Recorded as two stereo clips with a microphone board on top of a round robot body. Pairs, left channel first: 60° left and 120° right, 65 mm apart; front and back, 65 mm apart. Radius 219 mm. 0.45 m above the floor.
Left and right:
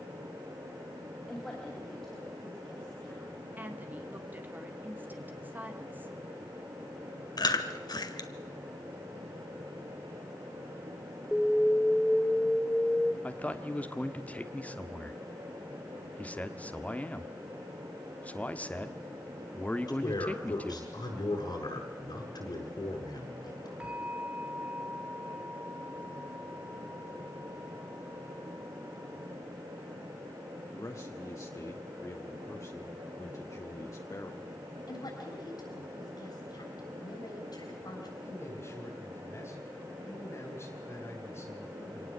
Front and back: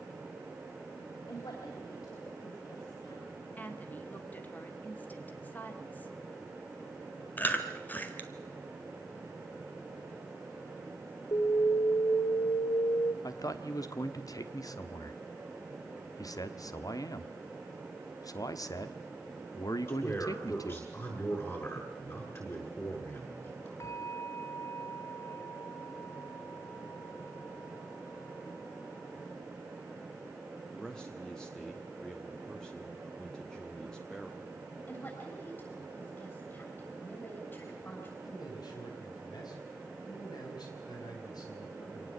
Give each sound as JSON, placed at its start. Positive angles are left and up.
{"t": 1.3, "sound": "a woman speaking", "azimuth_deg": -25, "distance_m": 4.0}
{"t": 3.6, "sound": "a woman speaking", "azimuth_deg": -60, "distance_m": 2.5}
{"t": 7.4, "sound": "chewing", "azimuth_deg": 65, "distance_m": 1.4}
{"t": 11.3, "sound": "an alarm", "azimuth_deg": -20, "distance_m": 2.0}
{"t": 13.2, "sound": "a man speaking", "azimuth_deg": -5, "distance_m": 1.7}
{"t": 19.9, "sound": "a man speaking", "azimuth_deg": 55, "distance_m": 7.5}
{"t": 23.8, "sound": "a bell", "azimuth_deg": -50, "distance_m": 0.7}
{"t": 30.7, "sound": "a man speaking", "azimuth_deg": 80, "distance_m": 1.5}
{"t": 34.9, "sound": "a woman speaking", "azimuth_deg": 60, "distance_m": 7.0}
{"t": 38.2, "sound": "a man speaking", "azimuth_deg": 10, "distance_m": 5.0}